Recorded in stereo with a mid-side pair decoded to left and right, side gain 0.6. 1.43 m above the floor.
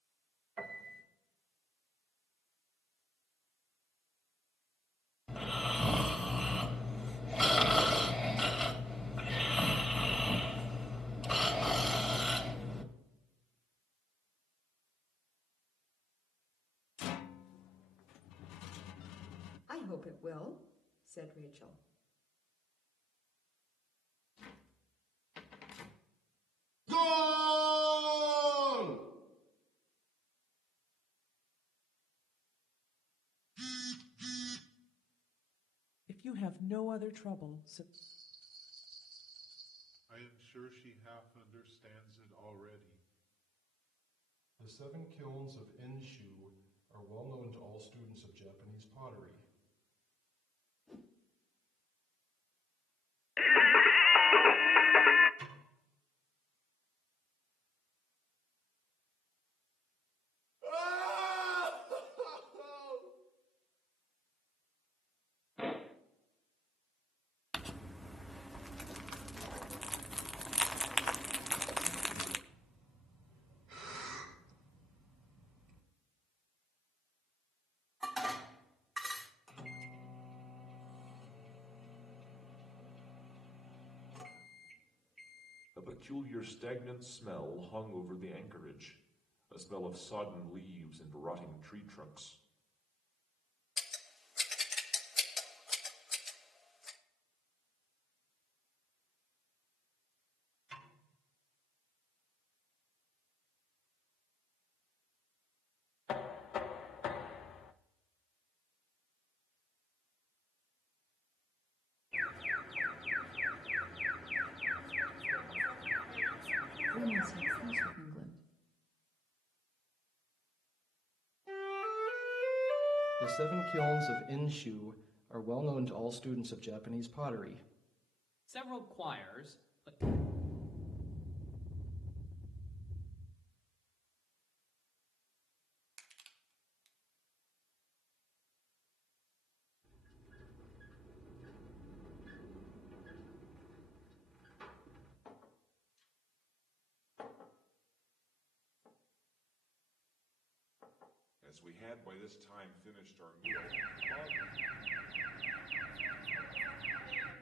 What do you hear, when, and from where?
0.6 s a piano: 45° right, 2.5 m
5.3 s snoring: 5° left, 3 m
17.0 s a rattle: 65° left, 0.5 m
19.7 s a woman speaking: 30° left, 1.7 m
24.4 s a cupboard door: 45° left, 1.2 m
26.9 s a shout: 65° right, 4.5 m
33.6 s a phone buzzing: 30° right, 1.2 m
36.1 s a woman speaking: 55° left, 0.7 m
37.9 s a bell: 65° right, 4.5 m
40.1 s a man speaking: 40° right, 1.9 m
44.6 s a man speaking: 70° right, 4.5 m
50.9 s a whoosh: 10° left, 1.9 m
53.4 s singing: 30° left, 0.5 m
55.4 s a snare drum: 55° right, 3.5 m
60.6 s crying: 60° right, 3 m
65.6 s a pop: straight ahead, 1.9 m
67.5 s crumpling: 5° right, 0.9 m
72.5 s breathing: 70° right, 5 m
78.0 s dishes clattering: 20° right, 2.5 m
79.5 s a microwave: 15° right, 2 m
85.8 s a man speaking: 5° right, 3 m
93.8 s scissors: 25° left, 1.2 m
100.7 s a snare drum: 30° right, 3.5 m
106.1 s knocking: 45° left, 1.0 m
112.1 s an alarm: 5° left, 2 m
116.9 s a woman speaking: 15° right, 1.4 m
121.5 s a flute: 15° right, 1.9 m
123.2 s a man speaking: 10° right, 1.5 m
128.5 s a man speaking: 20° left, 1.8 m
130.0 s an explosion: 5° left, 2 m
136.0 s crushing: 40° right, 0.9 m
139.8 s a sliding door: 35° right, 3 m
145.2 s a clink: 35° left, 1.3 m
151.4 s a man speaking: 25° right, 3 m
153.4 s an alarm: 65° right, 4.5 m